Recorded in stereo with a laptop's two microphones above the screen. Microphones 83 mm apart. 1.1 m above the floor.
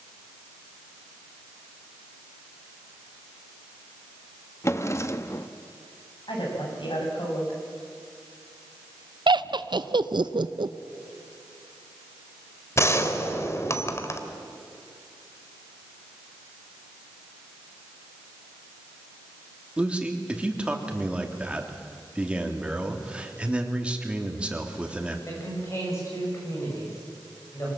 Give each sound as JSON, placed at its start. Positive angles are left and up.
{"t": 4.6, "sound": "a drawer", "side_deg": 35, "distance_m": 0.7}
{"t": 6.3, "sound": "a woman speaking", "side_deg": 80, "distance_m": 6.5}
{"t": 9.3, "sound": "laughter", "side_deg": -65, "distance_m": 0.5}
{"t": 12.8, "sound": "a gunshot", "side_deg": 35, "distance_m": 1.8}
{"t": 19.8, "sound": "a man speaking", "side_deg": -15, "distance_m": 3.0}
{"t": 25.3, "sound": "a man speaking", "side_deg": 35, "distance_m": 6.5}